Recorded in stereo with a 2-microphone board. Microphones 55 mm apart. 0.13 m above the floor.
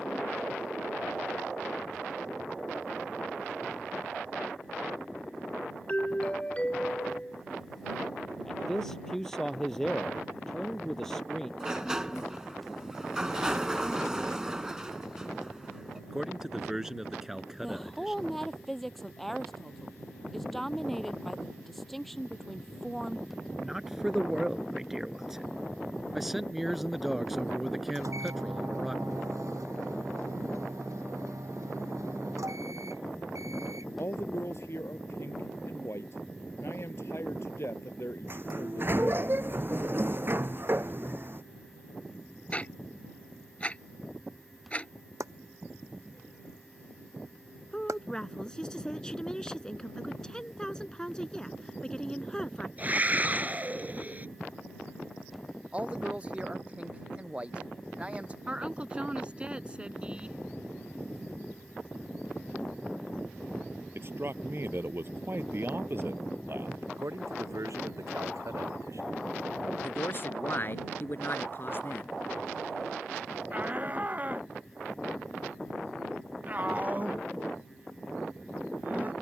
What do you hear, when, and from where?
5.9 s a doorbell: 25° left (ahead or behind)
8.4 s a man speaking: 5° left (ahead or behind)
11.6 s a sliding door: 15° right (ahead or behind)
16.1 s a man speaking: 10° right (ahead or behind)
17.6 s a woman speaking: 5° left (ahead or behind)
23.6 s a man speaking: 5° right (ahead or behind)
26.1 s a man speaking: 5° right (ahead or behind)
27.9 s a microwave: 75° right (ahead or behind)
34.0 s a man speaking: 55° left (ahead or behind)
38.3 s a sliding door: 40° right (ahead or behind)
42.5 s ticking: 20° left (ahead or behind)
45.2 s chopping: 80° right
47.7 s a woman speaking: 15° left (ahead or behind)
52.8 s a scream: 35° right (ahead or behind)
55.7 s a man speaking: 20° right (ahead or behind)
58.5 s a woman speaking: 20° right (ahead or behind)
64.0 s a man speaking: 50° right (ahead or behind)
67.0 s a man speaking: 75° right (ahead or behind)
69.8 s a man speaking: 45° left (ahead or behind)
73.5 s a shout: 30° right (ahead or behind)